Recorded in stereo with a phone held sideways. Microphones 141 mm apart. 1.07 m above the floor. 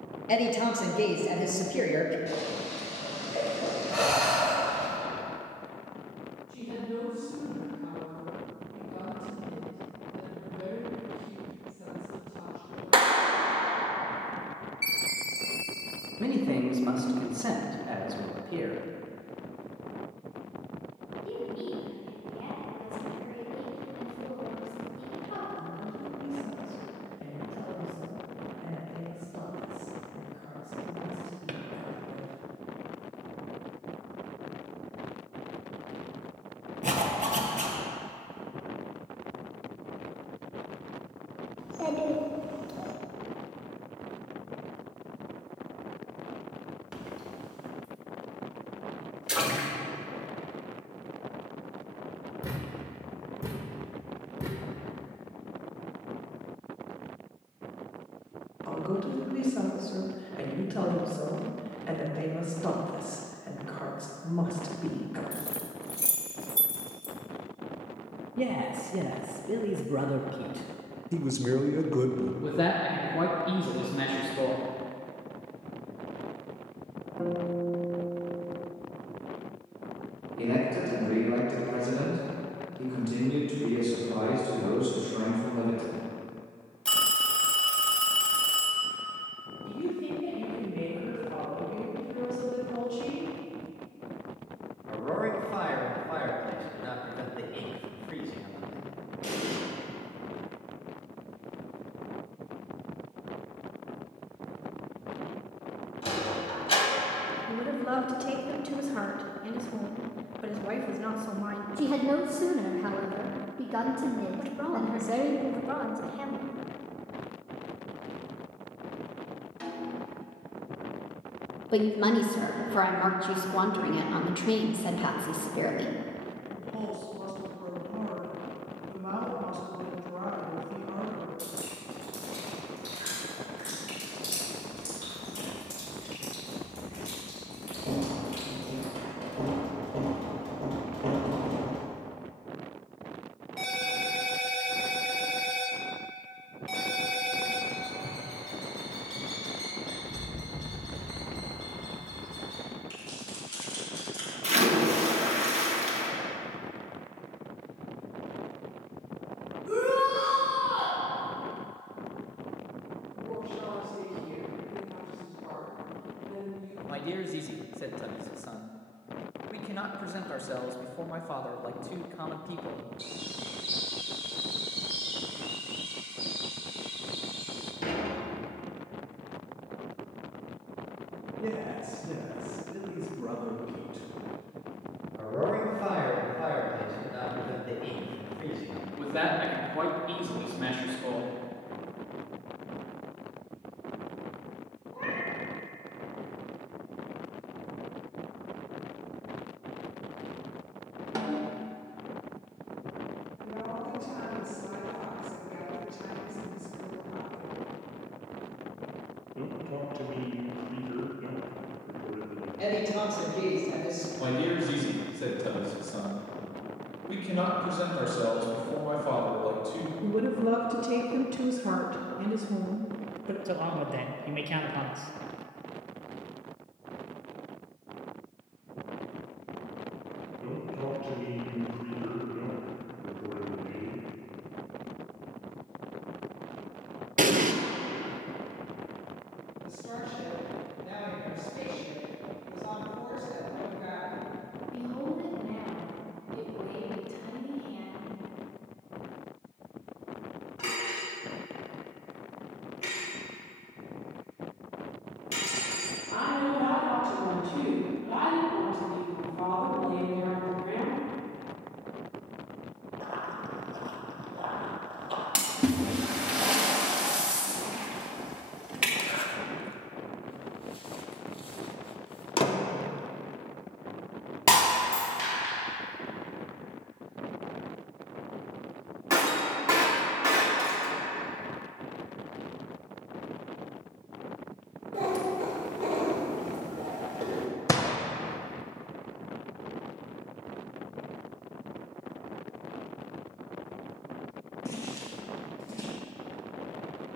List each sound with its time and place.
0.3 s a woman speaking: 75° left (ahead or behind), 1.1 m
2.3 s boiling: 60° left (ahead or behind), 1.8 m
3.9 s breathing: 5° right (ahead or behind), 1.7 m
6.5 s a woman speaking: 85° left, 2.5 m
12.9 s a clap: 40° right (ahead or behind), 0.9 m
14.8 s a chime: 20° right (ahead or behind), 1.5 m
16.2 s a man speaking: 30° right (ahead or behind), 1.0 m
21.2 s a woman speaking: 60° left (ahead or behind), 3 m
25.6 s a woman speaking: 55° left (ahead or behind), 3.5 m
31.5 s a drawer: 70° right (ahead or behind), 0.6 m
36.8 s a zipper: 60° right (ahead or behind), 1.1 m
41.6 s a child speaking: 5° right (ahead or behind), 1.7 m
46.9 s a splash: 5° right (ahead or behind), 1.4 m
52.4 s a thud: 25° right (ahead or behind), 0.9 m
58.6 s a woman speaking: 10° left (ahead or behind), 2 m
65.3 s keys jangling: 25° right (ahead or behind), 1.3 m
68.4 s a man speaking: 65° right (ahead or behind), 0.5 m
71.1 s a man speaking: 20° right (ahead or behind), 0.7 m
72.4 s a man speaking: 35° left (ahead or behind), 0.8 m
77.2 s a guitar: 5° right (ahead or behind), 1.4 m
80.4 s a man speaking: 50° right (ahead or behind), 3 m
86.8 s a phone ringing: 10° left (ahead or behind), 1.4 m
89.7 s a woman speaking: 80° left, 3 m
94.9 s a man speaking: 15° left (ahead or behind), 1.6 m
99.2 s an explosion: 65° left (ahead or behind), 1.5 m
106.0 s a sliding door: 45° left (ahead or behind), 2 m
107.5 s a woman speaking: 10° right (ahead or behind), 1.1 m
111.8 s a woman speaking: 15° right (ahead or behind), 0.6 m
114.4 s a woman speaking: 5° right (ahead or behind), 1.0 m
119.6 s a snare drum: 5° left (ahead or behind), 2 m
121.7 s a woman speaking: 40° left (ahead or behind), 0.9 m
126.5 s a woman speaking: 60° right (ahead or behind), 1.7 m
131.4 s dripping: 70° left (ahead or behind), 3.5 m
137.8 s a rattle: 50° right (ahead or behind), 3 m
143.6 s a ringtone: centre (ahead or behind), 3 m
147.7 s a bird: 55° right (ahead or behind), 2.5 m
152.9 s keys jangling: 35° left (ahead or behind), 2 m
154.4 s a splash: 55° right (ahead or behind), 1.2 m
159.7 s a shout: 20° right (ahead or behind), 3.5 m
163.2 s a woman speaking: 25° right (ahead or behind), 3.5 m
166.9 s a man speaking: 20° left (ahead or behind), 0.6 m
173.0 s a bird: 45° right (ahead or behind), 1.3 m
177.8 s dishes clattering: 85° left, 1.1 m
181.4 s a man speaking: 15° right (ahead or behind), 1.2 m
185.2 s a man speaking: 10° left (ahead or behind), 3 m
189.0 s a man speaking: 15° right (ahead or behind), 2 m
194.9 s a cat meowing: 45° left (ahead or behind), 2.5 m
201.2 s a snare drum: 25° right (ahead or behind), 0.8 m
203.4 s a woman speaking: 10° left (ahead or behind), 3.5 m
209.4 s a man speaking: 70° right (ahead or behind), 1.4 m
212.6 s a woman speaking: 80° left, 3.5 m
214.2 s a man speaking: 50° left (ahead or behind), 2.5 m
220.0 s a woman speaking: 75° right (ahead or behind), 0.7 m
223.4 s a man speaking: 70° right (ahead or behind), 0.5 m
230.4 s a man speaking: 15° right (ahead or behind), 3 m
237.2 s an explosion: 75° right (ahead or behind), 0.5 m
239.6 s a woman speaking: 85° left, 3 m
244.7 s a woman speaking: 20° left (ahead or behind), 2.5 m
250.6 s cutlery clinking: 55° left (ahead or behind), 2.5 m
256.1 s a woman speaking: 70° left (ahead or behind), 3 m
263.0 s running footsteps: 15° right (ahead or behind), 1.2 m; by 265.2 s 40° right (ahead or behind), 1.6 m
265.4 s a splash: 10° right (ahead or behind), 1.4 m
269.0 s a zipper: 40° left (ahead or behind), 0.7 m
274.5 s breaking glass: 25° left (ahead or behind), 3.5 m
279.1 s breaking glass: 25° right (ahead or behind), 1.7 m
284.9 s a cat meowing: 65° right (ahead or behind), 1.7 m
287.7 s a gunshot: 25° left (ahead or behind), 0.6 m
294.6 s footsteps: 20° left (ahead or behind), 1.5 m; by 295.9 s 25° left (ahead or behind), 2.5 m